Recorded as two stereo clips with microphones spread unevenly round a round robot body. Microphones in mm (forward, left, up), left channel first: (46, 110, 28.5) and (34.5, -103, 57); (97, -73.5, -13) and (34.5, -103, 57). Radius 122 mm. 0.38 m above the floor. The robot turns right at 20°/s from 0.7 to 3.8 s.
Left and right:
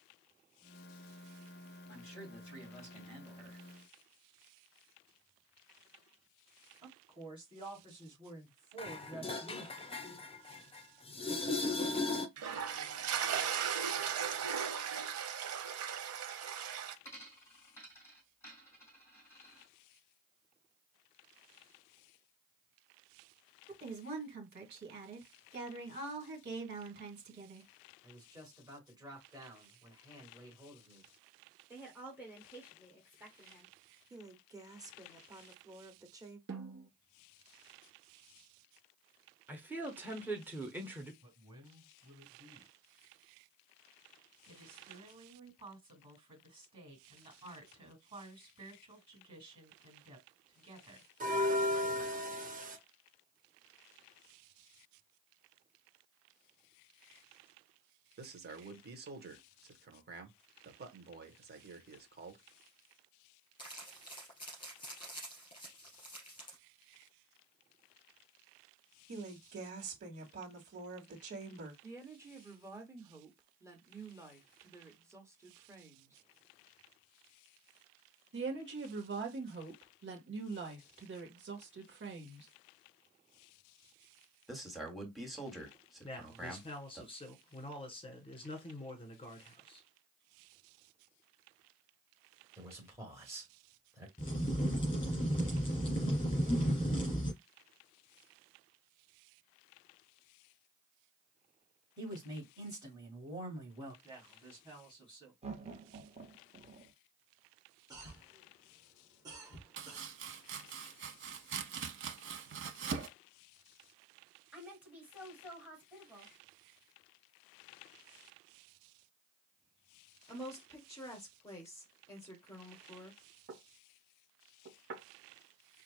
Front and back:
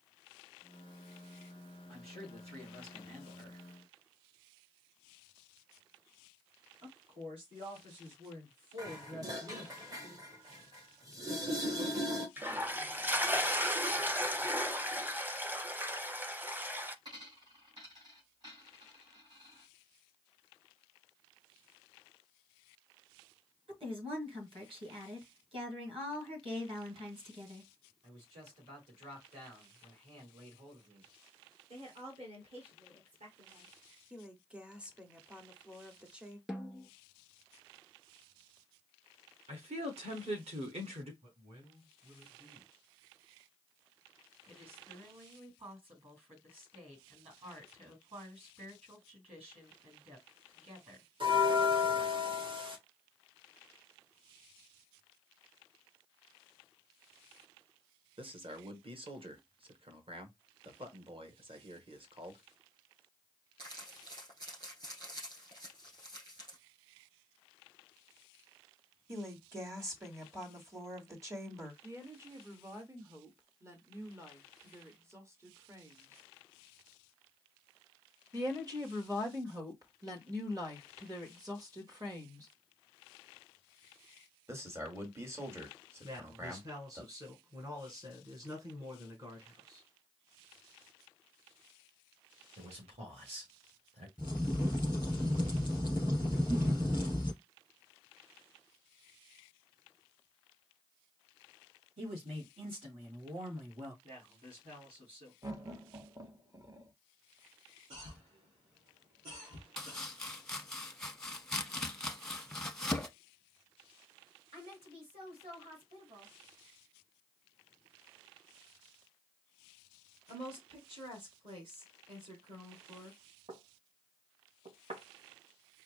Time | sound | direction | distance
1.9 | a man speaking | 150° left | 2.5 m
6.8 | a woman speaking | 165° right | 2.5 m
8.8 | dishes clattering | 105° left | 0.7 m
12.4 | a toilet flushing | 85° right | 0.7 m
17.1 | a dropped coin | 170° left | 2.5 m
23.7 | a woman speaking | 135° right | 2 m
28.0 | a man speaking | 170° right | 2 m
31.7 | a woman speaking | straight behind | 1.4 m
34.1 | a woman speaking | 20° right | 1.2 m
36.5 | a snare drum | 80° right | 1.1 m
39.5 | a man speaking | straight behind | 1.1 m
41.2 | a man speaking | 165° right | 3 m
44.5 | a woman speaking | 160° right | 3.5 m
51.2 | a bell | 100° right | 1.0 m
58.2 | a man speaking | 115° right | 1.1 m
63.6 | crumpling | 160° left | 2 m
69.1 | a woman speaking | 75° right | 1.6 m
71.8 | a woman speaking | 20° right | 1.4 m
78.3 | a woman speaking | 80° right | 1.4 m
84.5 | a man speaking | 15° left | 1.4 m
86.0 | a man speaking | 105° left | 1.1 m
92.6 | a man speaking | 175° right | 1.9 m
94.2 | a crack | 160° left | 1.8 m
102.0 | a man speaking | 170° right | 2 m
104.0 | a man speaking | 165° right | 2.5 m
105.4 | laughter | 55° right | 1.2 m
107.9 | a cough | 165° right | 1.4 m
109.8 | chopping | 60° right | 0.8 m
114.5 | a woman speaking | straight behind | 2.5 m
120.3 | a woman speaking | 150° left | 1.8 m
123.5 | knocking | 125° right | 0.8 m